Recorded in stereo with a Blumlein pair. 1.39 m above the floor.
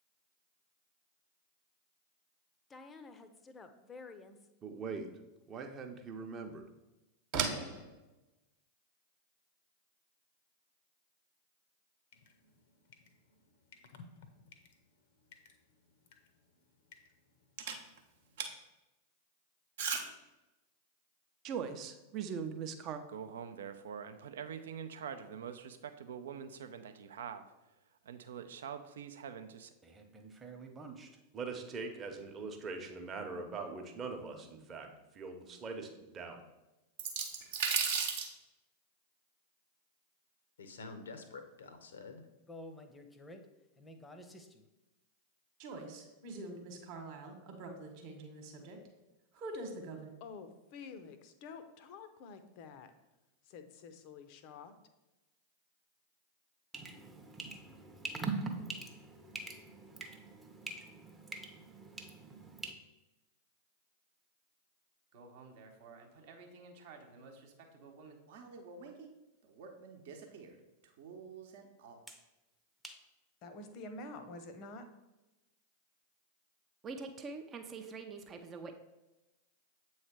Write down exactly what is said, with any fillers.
Diana had stood up very ins- But wait, why hadn't he remembered? Joyce, resumed Miss Carp. Go home, therefore, and put everything in charge of the most respectable woman-servant that you have, until it shall please heaven to say. They had been fairly bunched. Let us take as an illustration a matter about which none of us, in fact, feel the slightest doubt. They sound desperate, Dal said. Go, my dear curate, and may God assist you. Joyce, resumed Miss Carlyle, abruptly changing the subject. Who does the governor? Oh, Felix, don't talk like that, said Cicely, shocked. Go home, therefore, and put everything in charge of the most respectable woman. While they were winking, the workmen disappeared, tools and all. That was the amount, was it not? We take two and see three newspapers a week.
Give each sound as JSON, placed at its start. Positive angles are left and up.
{"t": 2.7, "sound": "a woman speaking", "azimuth_deg": 15, "distance_m": 0.6}
{"t": 4.6, "sound": "a man speaking", "azimuth_deg": -30, "distance_m": 0.8}
{"t": 7.3, "sound": "a door slam", "azimuth_deg": -45, "distance_m": 1.2}
{"t": 12.1, "sound": "dripping", "azimuth_deg": 55, "distance_m": 0.7}
{"t": 17.6, "sound": "a camera shutter", "azimuth_deg": -55, "distance_m": 0.8}
{"t": 19.8, "sound": "chewing", "azimuth_deg": -60, "distance_m": 0.9}
{"t": 21.4, "sound": "a woman speaking", "azimuth_deg": -35, "distance_m": 0.6}
{"t": 23.1, "sound": "a man speaking", "azimuth_deg": -60, "distance_m": 0.5}
{"t": 29.8, "sound": "a man speaking", "azimuth_deg": -15, "distance_m": 1.0}
{"t": 31.3, "sound": "a man speaking", "azimuth_deg": -25, "distance_m": 0.9}
{"t": 37.0, "sound": "a splash", "azimuth_deg": -55, "distance_m": 0.9}
{"t": 40.6, "sound": "a man speaking", "azimuth_deg": 70, "distance_m": 0.8}
{"t": 42.5, "sound": "a man speaking", "azimuth_deg": 10, "distance_m": 0.7}
{"t": 45.6, "sound": "a woman speaking", "azimuth_deg": -45, "distance_m": 1.2}
{"t": 50.2, "sound": "a woman speaking", "azimuth_deg": 45, "distance_m": 0.6}
{"t": 56.7, "sound": "dripping", "azimuth_deg": -15, "distance_m": 0.7}
{"t": 65.1, "sound": "a man speaking", "azimuth_deg": -50, "distance_m": 1.1}
{"t": 68.3, "sound": "a man speaking", "azimuth_deg": -50, "distance_m": 0.9}
{"t": 72.1, "sound": "a finger snap", "azimuth_deg": 0, "distance_m": 0.7}
{"t": 73.4, "sound": "a woman speaking", "azimuth_deg": 40, "distance_m": 0.8}
{"t": 76.8, "sound": "a woman speaking", "azimuth_deg": -25, "distance_m": 0.5}